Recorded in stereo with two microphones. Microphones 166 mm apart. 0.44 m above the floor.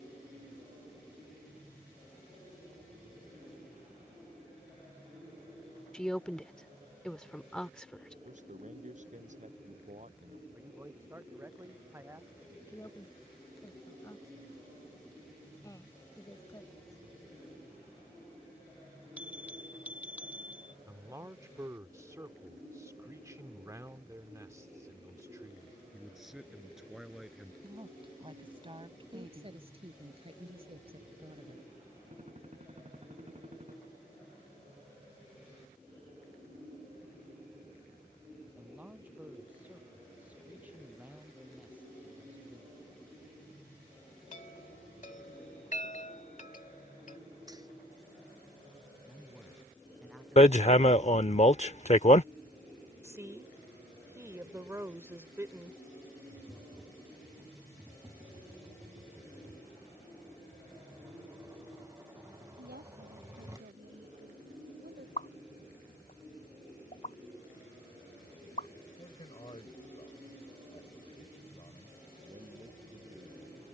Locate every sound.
5.9 s a woman speaking: 5° left (ahead or behind)
8.2 s a man speaking: 50° right (ahead or behind)
10.5 s a man speaking: 15° right (ahead or behind)
12.7 s a woman speaking: 20° left (ahead or behind)
19.2 s a bell: 10° right (ahead or behind)
20.9 s a man speaking: 20° right (ahead or behind)
25.9 s a man speaking: 5° right (ahead or behind)
27.6 s a woman speaking: 30° right (ahead or behind)
29.1 s a woman speaking: 35° right (ahead or behind)
32.1 s a gunshot: 40° right (ahead or behind)
38.6 s a man speaking: 10° right (ahead or behind)
44.3 s a chime: 50° left (ahead or behind)
47.5 s cutlery clinking: 25° right (ahead or behind)
49.1 s a man speaking: centre (ahead or behind)
50.4 s hammering: 45° left (ahead or behind)
53.0 s a woman speaking: 15° right (ahead or behind)
56.3 s tapping: 20° right (ahead or behind)
62.6 s a woman speaking: 80° right
65.2 s a pop: 50° left (ahead or behind)
69.0 s a man speaking: 35° left (ahead or behind)
72.2 s a man speaking: 25° right (ahead or behind)